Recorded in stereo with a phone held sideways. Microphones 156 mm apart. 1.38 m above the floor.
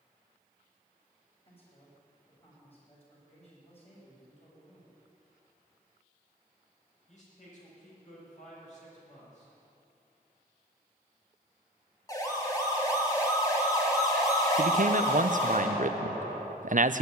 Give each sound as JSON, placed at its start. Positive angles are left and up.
{"t": 1.4, "sound": "a man speaking", "side_deg": 40, "distance_m": 6.0}
{"t": 7.1, "sound": "a man speaking", "side_deg": 55, "distance_m": 5.5}
{"t": 12.1, "sound": "a siren", "side_deg": 25, "distance_m": 2.0}
{"t": 14.6, "sound": "a man speaking", "side_deg": -55, "distance_m": 0.6}